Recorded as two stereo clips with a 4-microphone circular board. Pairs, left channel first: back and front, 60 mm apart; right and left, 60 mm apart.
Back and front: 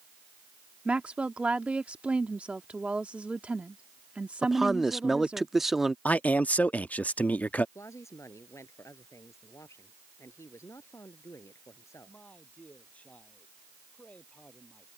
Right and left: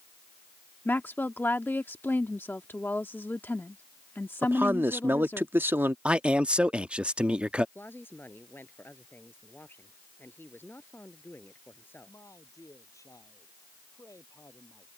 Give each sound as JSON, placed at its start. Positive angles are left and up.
{"t": 0.8, "sound": "a woman speaking", "azimuth_deg": -60}
{"t": 4.4, "sound": "a man speaking", "azimuth_deg": 85}
{"t": 6.0, "sound": "a man speaking", "azimuth_deg": 145}
{"t": 7.8, "sound": "a woman speaking", "azimuth_deg": -140}
{"t": 12.1, "sound": "a man speaking", "azimuth_deg": -115}